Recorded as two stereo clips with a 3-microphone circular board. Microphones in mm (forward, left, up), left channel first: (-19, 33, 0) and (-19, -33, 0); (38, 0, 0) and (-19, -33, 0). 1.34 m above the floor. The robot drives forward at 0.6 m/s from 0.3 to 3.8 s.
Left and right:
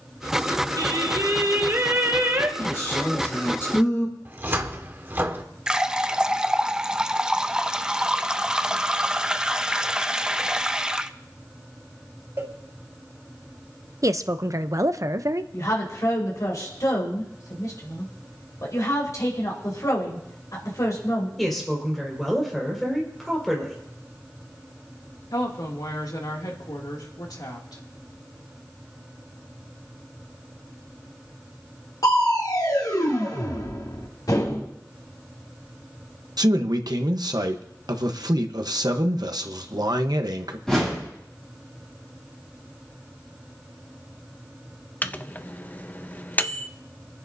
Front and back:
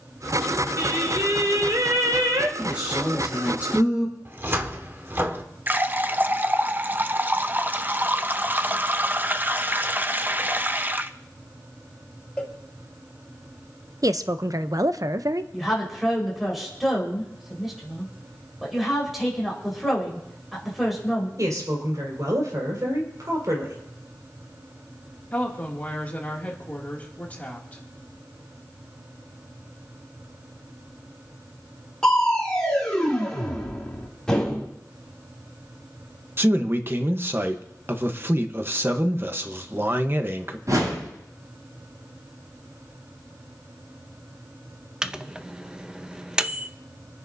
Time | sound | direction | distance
0.8 | singing | 110° right | 1.3 m
2.6 | a man speaking | 140° left | 7 m
4.2 | a cupboard door | 120° right | 1.1 m
5.7 | a running tap | 155° right | 0.5 m
12.4 | a cowbell | 45° right | 2 m
14.0 | a woman speaking | 120° right | 0.7 m
15.5 | a woman speaking | 120° left | 5 m
21.4 | a woman speaking | straight behind | 5 m
25.3 | a woman speaking | 95° left | 2.5 m
32.0 | crushing | 110° left | 3 m
36.4 | a man speaking | 95° right | 1.1 m
40.7 | a whoosh | 170° left | 9 m
45.0 | a microwave | 140° left | 0.5 m